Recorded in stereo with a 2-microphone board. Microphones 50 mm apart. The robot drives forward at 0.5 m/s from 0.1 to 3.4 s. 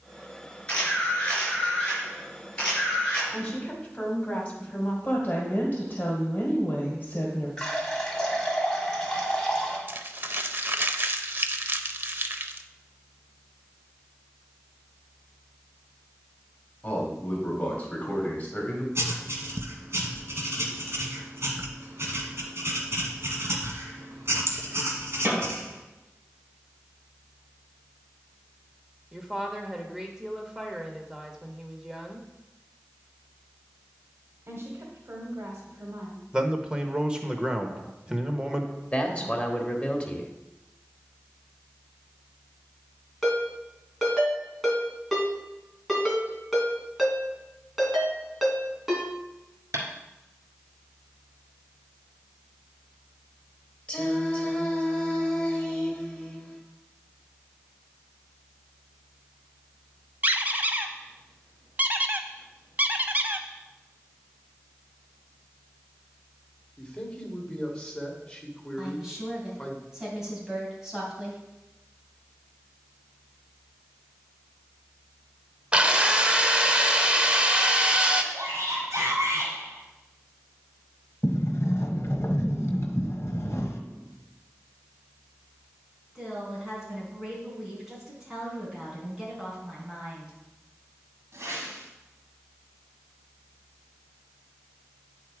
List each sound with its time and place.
0.7 s a camera shutter: 20° left (ahead or behind), 4 m; by 3.2 s 15° left (ahead or behind), 5 m
3.3 s a woman speaking: 25° left (ahead or behind), 2.5 m
5.0 s a woman speaking: 40° left (ahead or behind), 1.7 m
7.6 s a running tap: 15° left (ahead or behind), 1.8 m
9.9 s crumpling: 45° right (ahead or behind), 0.6 m
16.8 s a man speaking: 30° left (ahead or behind), 1.7 m
18.9 s writing: 60° right (ahead or behind), 1.6 m
25.2 s a snare drum: 40° right (ahead or behind), 3.5 m
29.1 s a woman speaking: 10° right (ahead or behind), 1.0 m
34.5 s a woman speaking: 60° right (ahead or behind), 1.6 m
36.3 s a man speaking: 15° right (ahead or behind), 0.8 m
38.9 s a man speaking: 25° left (ahead or behind), 1.2 m
43.2 s a ringtone: centre (ahead or behind), 2.5 m
49.7 s tapping: 80° right, 2.0 m
53.9 s singing: 20° left (ahead or behind), 1.6 m
60.2 s a squeak: 35° right (ahead or behind), 0.6 m
66.8 s a man speaking: 20° left (ahead or behind), 1.6 m
68.8 s a woman speaking: 10° right (ahead or behind), 3 m
75.7 s a drill: 20° right (ahead or behind), 0.7 m
78.3 s a shout: 70° right (ahead or behind), 2.5 m
81.2 s a sliding door: 70° left (ahead or behind), 1.1 m
86.2 s a woman speaking: 10° right (ahead or behind), 4 m
91.3 s a whoosh: 60° right (ahead or behind), 2 m